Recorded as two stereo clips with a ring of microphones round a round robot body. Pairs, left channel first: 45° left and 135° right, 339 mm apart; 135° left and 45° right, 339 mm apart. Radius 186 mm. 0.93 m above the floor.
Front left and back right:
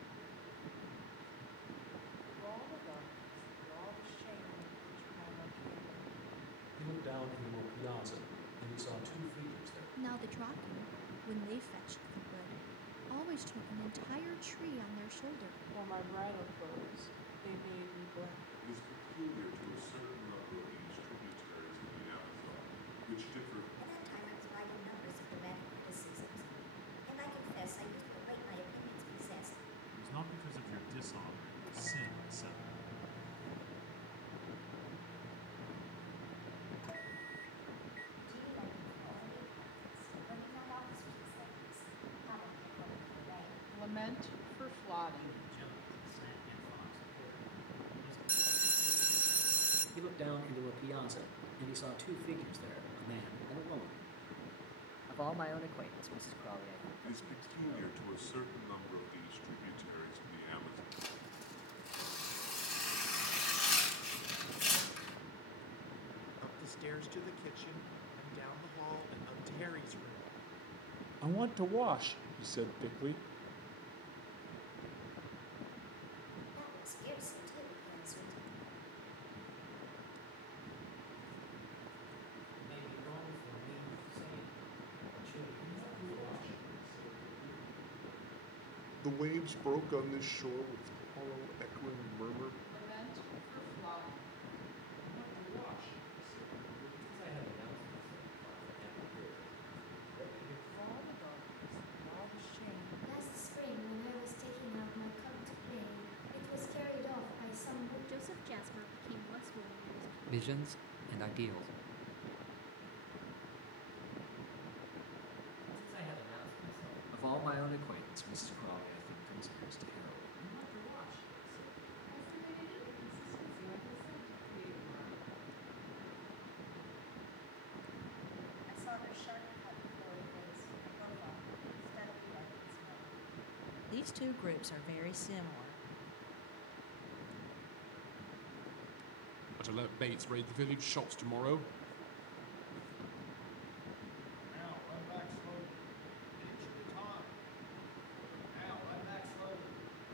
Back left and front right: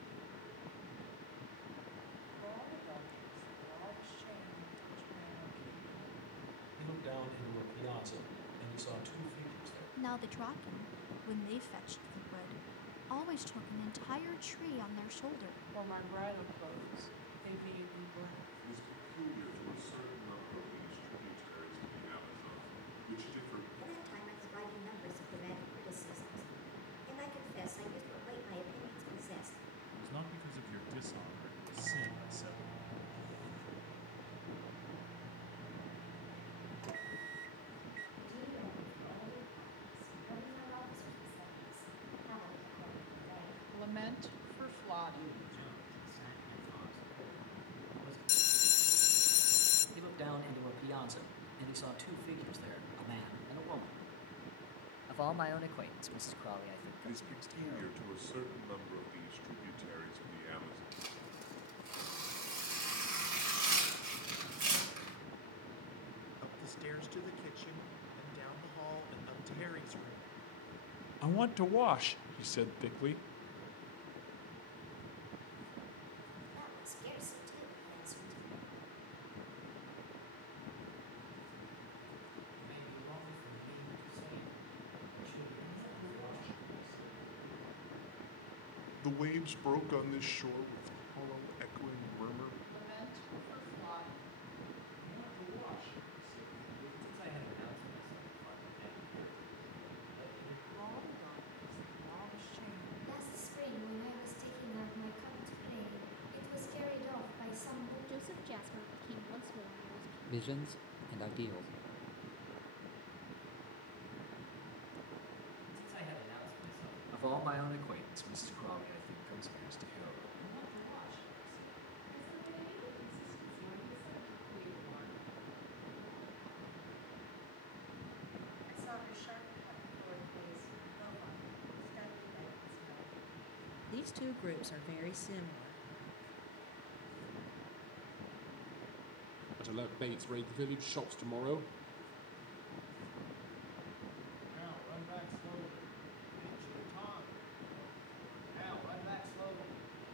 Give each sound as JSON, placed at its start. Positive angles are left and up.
{"t": 2.3, "sound": "a woman speaking", "azimuth_deg": -50, "distance_m": 2.5}
{"t": 6.8, "sound": "a man speaking", "azimuth_deg": -55, "distance_m": 3.5}
{"t": 10.0, "sound": "a woman speaking", "azimuth_deg": 165, "distance_m": 0.5}
{"t": 15.7, "sound": "a woman speaking", "azimuth_deg": -60, "distance_m": 1.4}
{"t": 18.6, "sound": "a man speaking", "azimuth_deg": -25, "distance_m": 9.5}
{"t": 23.8, "sound": "a woman speaking", "azimuth_deg": 45, "distance_m": 4.5}
{"t": 29.9, "sound": "a man speaking", "azimuth_deg": -95, "distance_m": 1.3}
{"t": 31.7, "sound": "a microwave", "azimuth_deg": -40, "distance_m": 0.6}
{"t": 38.2, "sound": "a woman speaking", "azimuth_deg": 20, "distance_m": 4.5}
{"t": 43.7, "sound": "a woman speaking", "azimuth_deg": -40, "distance_m": 1.4}
{"t": 45.1, "sound": "a man speaking", "azimuth_deg": 40, "distance_m": 4.5}
{"t": 48.3, "sound": "a bell", "azimuth_deg": 140, "distance_m": 0.6}
{"t": 50.0, "sound": "a man speaking", "azimuth_deg": -75, "distance_m": 2.0}
{"t": 55.1, "sound": "a man speaking", "azimuth_deg": 130, "distance_m": 0.5}
{"t": 57.0, "sound": "a man speaking", "azimuth_deg": 15, "distance_m": 1.6}
{"t": 60.9, "sound": "tearing paper", "azimuth_deg": -5, "distance_m": 3.0}
{"t": 66.4, "sound": "a man speaking", "azimuth_deg": 90, "distance_m": 1.0}
{"t": 71.2, "sound": "a man speaking", "azimuth_deg": 150, "distance_m": 0.5}
{"t": 76.5, "sound": "a woman speaking", "azimuth_deg": -20, "distance_m": 4.0}
{"t": 82.6, "sound": "a man speaking", "azimuth_deg": -45, "distance_m": 3.5}
{"t": 85.6, "sound": "a man speaking", "azimuth_deg": -60, "distance_m": 7.5}
{"t": 89.0, "sound": "a man speaking", "azimuth_deg": 145, "distance_m": 0.8}
{"t": 92.6, "sound": "a woman speaking", "azimuth_deg": -35, "distance_m": 8.5}
{"t": 95.0, "sound": "a man speaking", "azimuth_deg": -15, "distance_m": 6.5}
{"t": 97.0, "sound": "a man speaking", "azimuth_deg": -50, "distance_m": 3.0}
{"t": 100.7, "sound": "a woman speaking", "azimuth_deg": 0, "distance_m": 1.7}
{"t": 103.0, "sound": "a woman speaking", "azimuth_deg": -15, "distance_m": 6.5}
{"t": 108.1, "sound": "a woman speaking", "azimuth_deg": -110, "distance_m": 0.8}
{"t": 110.3, "sound": "a man speaking", "azimuth_deg": -155, "distance_m": 0.5}
{"t": 115.8, "sound": "a man speaking", "azimuth_deg": -50, "distance_m": 9.5}
{"t": 117.1, "sound": "a man speaking", "azimuth_deg": 0, "distance_m": 2.0}
{"t": 120.4, "sound": "a man speaking", "azimuth_deg": -55, "distance_m": 9.5}
{"t": 122.1, "sound": "a woman speaking", "azimuth_deg": -35, "distance_m": 7.0}
{"t": 128.7, "sound": "a woman speaking", "azimuth_deg": 20, "distance_m": 4.0}
{"t": 133.9, "sound": "a woman speaking", "azimuth_deg": 75, "distance_m": 0.6}
{"t": 139.6, "sound": "a man speaking", "azimuth_deg": -120, "distance_m": 0.6}
{"t": 144.5, "sound": "a man speaking", "azimuth_deg": 40, "distance_m": 4.0}
{"t": 148.5, "sound": "a man speaking", "azimuth_deg": 0, "distance_m": 5.5}